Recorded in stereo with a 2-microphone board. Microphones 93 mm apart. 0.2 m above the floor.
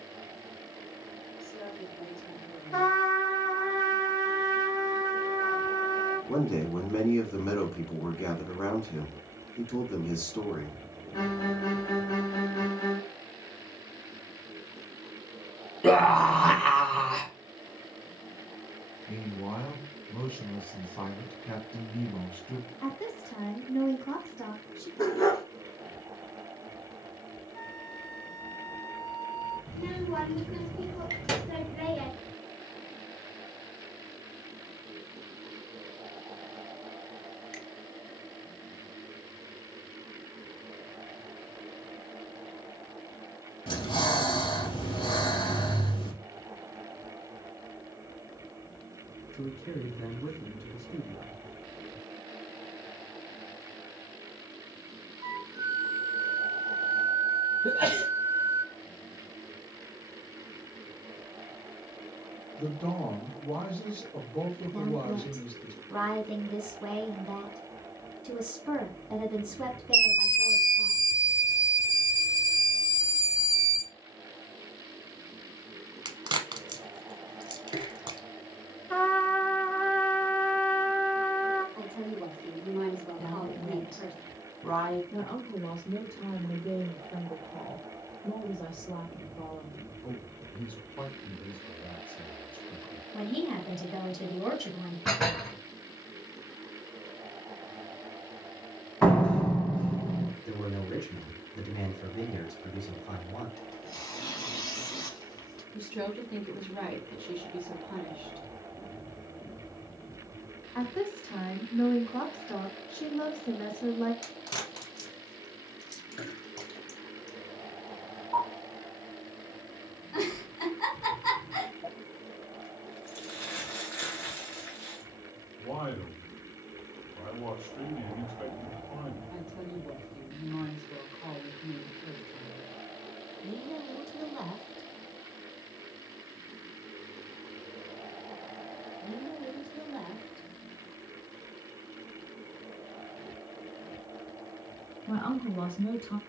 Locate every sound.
1.4 s a woman speaking: 5° left (ahead or behind), 1.6 m
2.7 s a trumpet: 35° left (ahead or behind), 2 m
6.3 s a man speaking: 30° left (ahead or behind), 1.4 m
11.1 s a violin: 40° left (ahead or behind), 1.7 m
15.8 s a scream: 10° left (ahead or behind), 1.1 m
19.1 s a man speaking: 15° left (ahead or behind), 1.1 m
22.8 s a woman speaking: 35° left (ahead or behind), 1.2 m
25.0 s a dog barking: 45° left (ahead or behind), 0.7 m
27.5 s a flute: 30° left (ahead or behind), 1.8 m
29.7 s a child speaking: 5° left (ahead or behind), 1.5 m
31.1 s tapping: 50° right (ahead or behind), 0.9 m
37.5 s a finger snap: 5° left (ahead or behind), 0.9 m
43.7 s breathing: 65° left (ahead or behind), 1.0 m
49.3 s a man speaking: 35° left (ahead or behind), 1.9 m
55.2 s a flute: 40° right (ahead or behind), 0.6 m
57.6 s a sneeze: 20° right (ahead or behind), 1.2 m
62.6 s a man speaking: 15° left (ahead or behind), 1.3 m
64.7 s a woman speaking: 10° right (ahead or behind), 1.7 m
69.9 s a scream: 15° right (ahead or behind), 1.5 m
76.0 s a crack: 55° right (ahead or behind), 0.7 m
78.9 s a trumpet: 15° left (ahead or behind), 0.6 m
81.8 s a woman speaking: 15° right (ahead or behind), 1.3 m
83.2 s a woman speaking: 10° left (ahead or behind), 1.6 m
85.1 s a woman speaking: 30° left (ahead or behind), 1.2 m
90.0 s a man speaking: 20° left (ahead or behind), 1.2 m
93.1 s a woman speaking: centre (ahead or behind), 1.7 m
95.0 s dishes clattering: 5° left (ahead or behind), 1.4 m
99.0 s a door slam: 15° left (ahead or behind), 1.1 m
100.5 s a man speaking: 40° left (ahead or behind), 2 m
103.6 s tearing paper: 45° left (ahead or behind), 0.8 m
105.7 s a woman speaking: 15° right (ahead or behind), 1.1 m
110.8 s a woman speaking: 20° left (ahead or behind), 1.7 m
114.2 s a crack: 50° left (ahead or behind), 1.8 m
120.1 s a giggle: 35° left (ahead or behind), 2 m
121.8 s crumpling: 30° left (ahead or behind), 1.8 m
125.6 s a man speaking: 25° left (ahead or behind), 1.7 m
129.3 s a woman speaking: 5° right (ahead or behind), 1.5 m
133.4 s a woman speaking: 5° right (ahead or behind), 1.7 m
139.0 s a woman speaking: 15° right (ahead or behind), 1.0 m
145.1 s a woman speaking: 20° left (ahead or behind), 2 m